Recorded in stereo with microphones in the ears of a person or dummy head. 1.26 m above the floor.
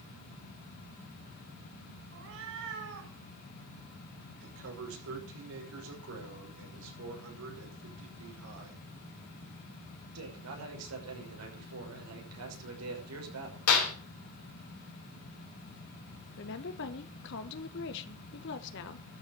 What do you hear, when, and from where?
2.1 s a cat meowing: 65° right (ahead or behind), 3 m
4.4 s a man speaking: 70° right (ahead or behind), 5.5 m
10.2 s a man speaking: 80° right, 6 m
13.7 s a clap: 85° left, 3.5 m
16.4 s a woman speaking: 60° left (ahead or behind), 1.1 m